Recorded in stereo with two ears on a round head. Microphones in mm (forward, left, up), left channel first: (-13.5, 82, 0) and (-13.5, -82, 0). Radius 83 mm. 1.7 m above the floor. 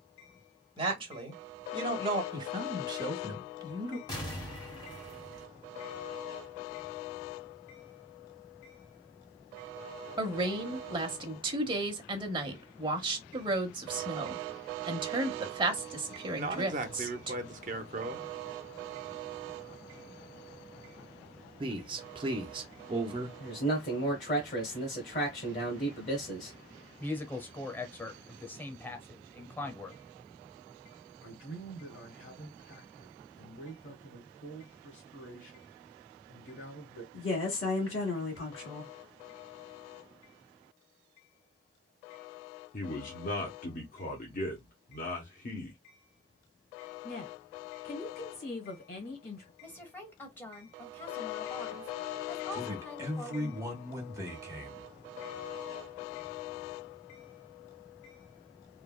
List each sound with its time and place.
0.8 s a woman speaking: 30° right (ahead or behind), 1.2 m
2.3 s a man speaking: 25° right (ahead or behind), 1.0 m
4.1 s an explosion: 25° left (ahead or behind), 1.2 m
10.2 s a woman speaking: 25° right (ahead or behind), 0.9 m
16.4 s a man speaking: 45° right (ahead or behind), 0.6 m
21.6 s a man speaking: 30° right (ahead or behind), 0.5 m
23.4 s a man speaking: 45° left (ahead or behind), 0.9 m
27.0 s a woman speaking: 10° left (ahead or behind), 0.6 m
31.2 s a man speaking: 70° left (ahead or behind), 1.3 m
37.1 s a woman speaking: 75° left (ahead or behind), 1.5 m
42.7 s a man speaking: 45° left (ahead or behind), 0.7 m
47.0 s a woman speaking: 60° left (ahead or behind), 1.4 m
49.6 s a woman speaking: 10° left (ahead or behind), 1.4 m
52.5 s a man speaking: 20° right (ahead or behind), 1.0 m